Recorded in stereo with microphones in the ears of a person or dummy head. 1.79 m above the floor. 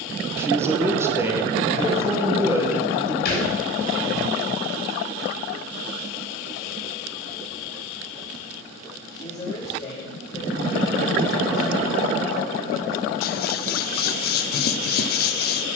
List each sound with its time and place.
0.4 s a man speaking: 15° right (ahead or behind), 2 m
3.2 s a thud: 60° left (ahead or behind), 3.5 m
9.1 s a man speaking: 30° left (ahead or behind), 4.5 m
13.2 s scissors: 60° left (ahead or behind), 0.8 m